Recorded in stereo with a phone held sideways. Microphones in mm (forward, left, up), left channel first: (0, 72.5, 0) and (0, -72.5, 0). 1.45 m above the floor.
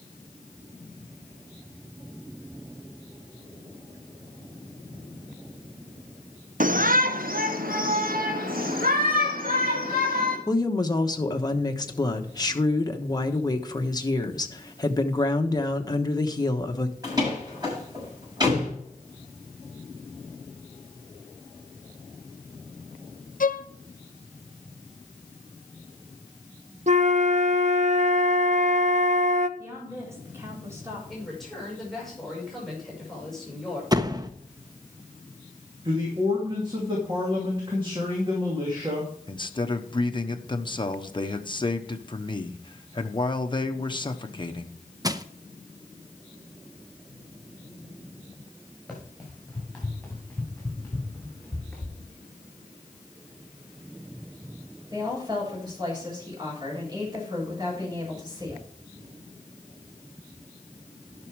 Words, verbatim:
William was also of unmixed blood, shrewd and wide awake for his years, had been ground down under the heel of a Beyond this, the count was stopped. In return, the Vexor incumbent had to follow the Signor. To the ordinance of the Parliament concerning the militia. Instead of breathing it themselves, they had saved it for me, and while they were suffocating. They all fell for the slices he offered and ate the fruit without being able to see it.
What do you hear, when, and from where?
6.6 s a shout: 65° right (ahead or behind), 0.5 m; by 10.4 s 85° right, 3 m
10.5 s a woman speaking: 25° left (ahead or behind), 1.1 m
17.0 s a door slam: 25° right (ahead or behind), 7.5 m
23.4 s a violin: 70° left (ahead or behind), 0.6 m
26.9 s a flute: 55° right (ahead or behind), 0.6 m
29.6 s a woman speaking: 20° right (ahead or behind), 5 m
31.1 s a man speaking: centre (ahead or behind), 6 m
33.9 s a door slam: 25° right (ahead or behind), 0.7 m
35.9 s a man speaking: 35° right (ahead or behind), 2.5 m
39.3 s a man speaking: 35° left (ahead or behind), 1.0 m
45.0 s crushing: 25° right (ahead or behind), 0.5 m
48.9 s running footsteps: 5° left (ahead or behind), 6 m; by 52.0 s 10° left (ahead or behind), 7.5 m
54.9 s a woman speaking: 30° right (ahead or behind), 7 m